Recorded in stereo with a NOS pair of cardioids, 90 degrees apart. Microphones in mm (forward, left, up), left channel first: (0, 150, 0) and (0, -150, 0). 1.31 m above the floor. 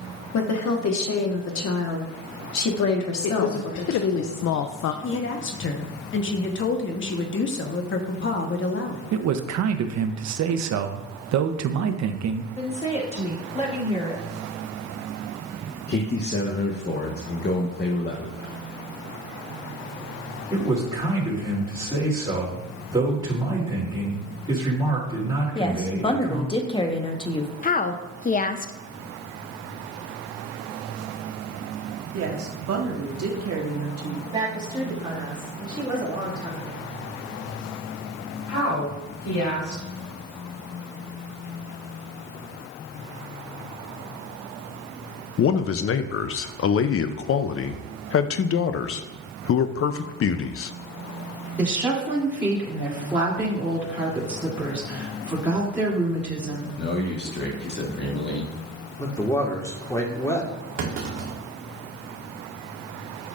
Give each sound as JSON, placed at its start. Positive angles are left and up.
{"t": 0.3, "sound": "a woman speaking", "azimuth_deg": 65, "distance_m": 1.5}
{"t": 3.2, "sound": "a woman speaking", "azimuth_deg": 65, "distance_m": 0.5}
{"t": 5.0, "sound": "a woman speaking", "azimuth_deg": 45, "distance_m": 1.2}
{"t": 9.1, "sound": "a man speaking", "azimuth_deg": -60, "distance_m": 0.9}
{"t": 12.6, "sound": "a woman speaking", "azimuth_deg": 20, "distance_m": 3.0}
{"t": 15.9, "sound": "a man speaking", "azimuth_deg": 35, "distance_m": 1.0}
{"t": 20.5, "sound": "a man speaking", "azimuth_deg": -10, "distance_m": 3.0}
{"t": 25.6, "sound": "a woman speaking", "azimuth_deg": 15, "distance_m": 1.2}
{"t": 27.6, "sound": "a woman speaking", "azimuth_deg": 30, "distance_m": 0.7}
{"t": 32.1, "sound": "a woman speaking", "azimuth_deg": -55, "distance_m": 1.4}
{"t": 34.3, "sound": "a woman speaking", "azimuth_deg": -15, "distance_m": 2.0}
{"t": 38.5, "sound": "a woman speaking", "azimuth_deg": 65, "distance_m": 4.0}
{"t": 45.4, "sound": "a man speaking", "azimuth_deg": 50, "distance_m": 0.6}
{"t": 51.6, "sound": "a woman speaking", "azimuth_deg": -5, "distance_m": 3.0}
{"t": 56.8, "sound": "a man speaking", "azimuth_deg": 35, "distance_m": 1.6}
{"t": 59.0, "sound": "a man speaking", "azimuth_deg": 10, "distance_m": 1.6}
{"t": 60.8, "sound": "a clunk", "azimuth_deg": -65, "distance_m": 1.6}